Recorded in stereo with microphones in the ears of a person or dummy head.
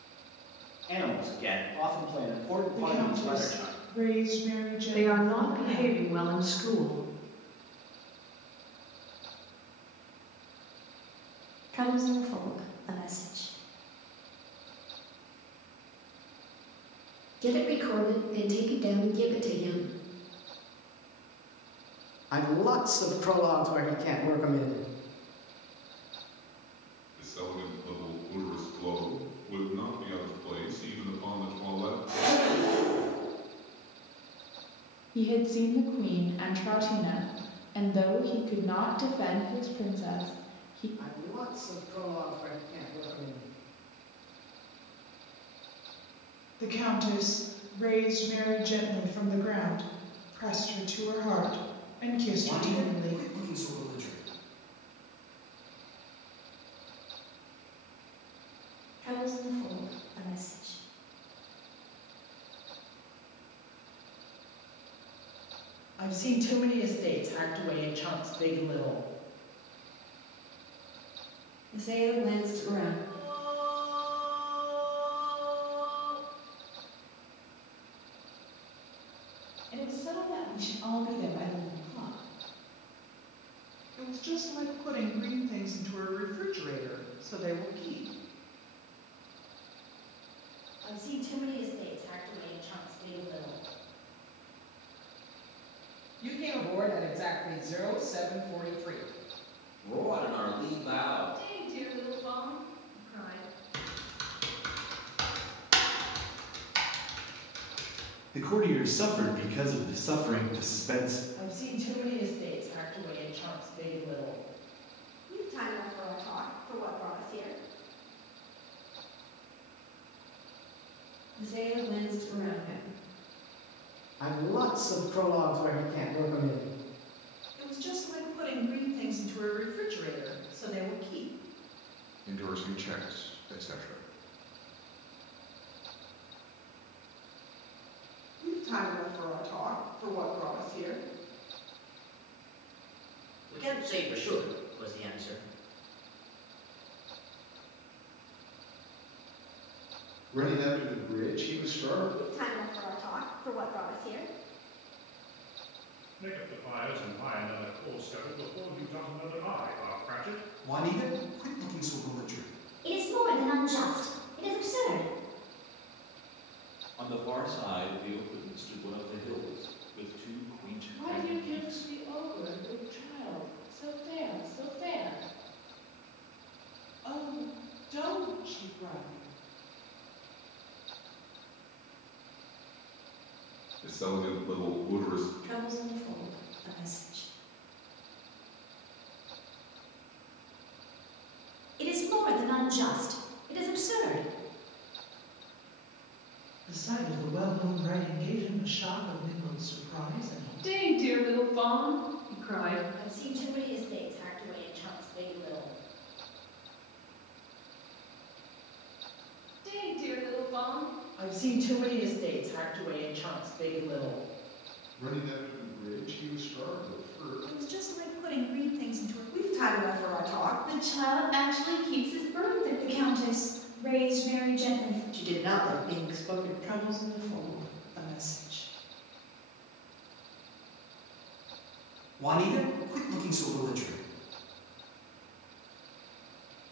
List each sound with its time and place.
0.9 s a man speaking: 30° left (ahead or behind), 0.9 m; by 3.8 s 30° right (ahead or behind), 2 m
2.8 s a woman speaking: 20° right (ahead or behind), 1.1 m
4.9 s a woman speaking: centre (ahead or behind), 0.6 m
11.7 s a woman speaking: 20° right (ahead or behind), 0.5 m
17.4 s a woman speaking: 55° right (ahead or behind), 0.8 m
22.3 s a man speaking: 75° left (ahead or behind), 0.5 m
27.2 s a man speaking: 30° right (ahead or behind), 2.0 m
32.1 s a zipper: 40° right (ahead or behind), 0.8 m
35.1 s a woman speaking: 20° left (ahead or behind), 0.6 m
41.0 s a man speaking: 15° right (ahead or behind), 1.5 m
46.6 s a woman speaking: 60° left (ahead or behind), 0.9 m
52.4 s a man speaking: 35° right (ahead or behind), 1.1 m
59.0 s a woman speaking: 30° right (ahead or behind), 1.0 m
66.0 s a woman speaking: 60° left (ahead or behind), 0.8 m
71.7 s a woman speaking: 20° right (ahead or behind), 0.9 m
73.0 s singing: 15° right (ahead or behind), 1.2 m
79.7 s a woman speaking: 15° left (ahead or behind), 1.0 m
84.0 s a woman speaking: 15° right (ahead or behind), 0.7 m
90.8 s a woman speaking: 15° left (ahead or behind), 1.1 m
96.2 s a woman speaking: centre (ahead or behind), 1.1 m
99.8 s a man speaking: 25° left (ahead or behind), 0.6 m
101.3 s a woman speaking: 65° right (ahead or behind), 1.1 m
103.7 s typing on a keyboard: 60° right (ahead or behind), 0.6 m
108.3 s a man speaking: 15° right (ahead or behind), 0.7 m
111.3 s a woman speaking: 35° left (ahead or behind), 1.2 m
115.3 s a woman speaking: 10° left (ahead or behind), 0.9 m
121.4 s a woman speaking: 35° right (ahead or behind), 0.8 m
124.2 s a man speaking: 75° left (ahead or behind), 0.5 m
127.6 s a woman speaking: 30° right (ahead or behind), 1.5 m
132.3 s a man speaking: 30° right (ahead or behind), 0.5 m
138.4 s a woman speaking: 40° right (ahead or behind), 1.3 m
143.5 s a man speaking: 25° right (ahead or behind), 1.6 m
150.3 s a man speaking: 25° right (ahead or behind), 1.6 m
152.1 s a woman speaking: 10° left (ahead or behind), 0.6 m
156.2 s a man speaking: 40° right (ahead or behind), 0.6 m
160.6 s a man speaking: 70° left (ahead or behind), 0.9 m
162.8 s a woman speaking: 40° right (ahead or behind), 1.2 m
167.0 s a man speaking: 15° left (ahead or behind), 1.4 m
170.9 s a woman speaking: 25° right (ahead or behind), 1.5 m
177.0 s a woman speaking: 30° left (ahead or behind), 1.5 m
183.8 s a man speaking: 20° left (ahead or behind), 0.5 m
185.4 s a woman speaking: 35° right (ahead or behind), 1.4 m
191.8 s a woman speaking: 80° right, 0.8 m
196.7 s a woman speaking: 45° right (ahead or behind), 1.2 m
200.6 s a woman speaking: 5° left (ahead or behind), 1.4 m
203.0 s a woman speaking: 30° right (ahead or behind), 1.5 m
209.6 s a woman speaking: 40° right (ahead or behind), 1.0 m
211.2 s a woman speaking: 5° right (ahead or behind), 1.6 m
215.0 s a man speaking: 40° right (ahead or behind), 1.5 m
217.5 s a woman speaking: 50° right (ahead or behind), 0.6 m
219.3 s a woman speaking: 50° left (ahead or behind), 0.9 m
220.7 s a woman speaking: 15° right (ahead or behind), 1.9 m
222.8 s a woman speaking: 35° right (ahead or behind), 1.2 m
225.1 s a woman speaking: 40° right (ahead or behind), 1.1 m
226.6 s a woman speaking: 20° right (ahead or behind), 1.4 m
232.2 s a man speaking: 45° right (ahead or behind), 1.5 m